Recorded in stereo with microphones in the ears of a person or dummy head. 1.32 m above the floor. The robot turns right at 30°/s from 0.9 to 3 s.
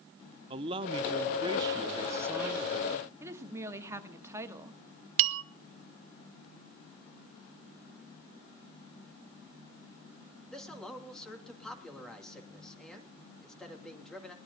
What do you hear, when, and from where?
0.5 s a man speaking: 75° right, 0.5 m; by 3.1 s 10° right, 0.5 m
3.2 s a woman speaking: 15° right (ahead or behind), 1.3 m
5.2 s a bell: 65° right (ahead or behind), 0.5 m
10.5 s a man speaking: centre (ahead or behind), 3 m